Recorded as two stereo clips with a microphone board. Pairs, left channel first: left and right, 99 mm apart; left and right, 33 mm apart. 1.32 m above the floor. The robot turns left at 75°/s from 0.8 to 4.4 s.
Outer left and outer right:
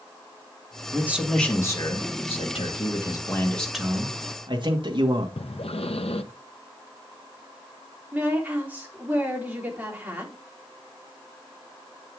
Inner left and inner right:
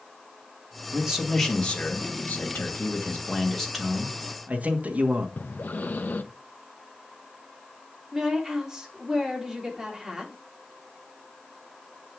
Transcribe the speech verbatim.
With submission, sir, said Turkey with his blandest tone. I think that you are. May I ask, where did you get that hat?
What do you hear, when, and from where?
0.9 s a man speaking: 155° right, 2.5 m; by 5.3 s 55° right, 2.5 m
5.4 s breathing: 75° left (ahead or behind), 0.9 m
8.1 s a woman speaking: 15° right (ahead or behind), 4 m